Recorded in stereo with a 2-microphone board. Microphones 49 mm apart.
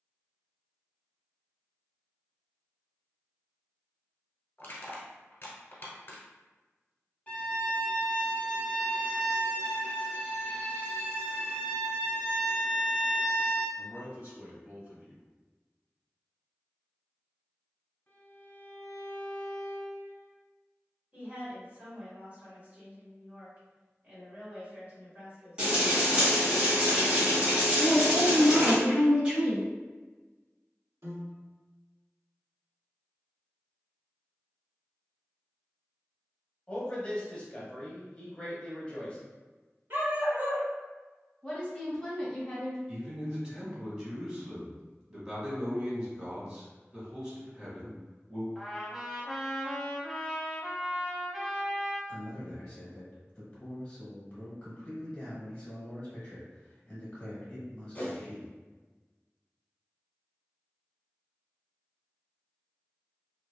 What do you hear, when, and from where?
4.6 s crushing: 45° left (ahead or behind), 0.9 m
7.3 s a violin: 30° left (ahead or behind), 0.9 m
13.8 s a man speaking: 20° right (ahead or behind), 1.9 m
18.1 s a violin: 35° left (ahead or behind), 1.2 m
21.1 s a woman speaking: 35° right (ahead or behind), 1.7 m
25.6 s frying: 20° right (ahead or behind), 1.6 m
27.8 s a woman speaking: 20° right (ahead or behind), 0.9 m
31.0 s a piano: 65° right (ahead or behind), 1.1 m
36.7 s a man speaking: 25° left (ahead or behind), 1.0 m
39.9 s a dog barking: 45° right (ahead or behind), 1.5 m
41.4 s a woman speaking: 5° left (ahead or behind), 1.8 m
42.9 s a man speaking: 15° right (ahead or behind), 1.4 m
48.5 s a trumpet: centre (ahead or behind), 0.7 m
52.1 s a man speaking: 25° left (ahead or behind), 1.1 m
58.0 s a whoosh: 35° left (ahead or behind), 0.8 m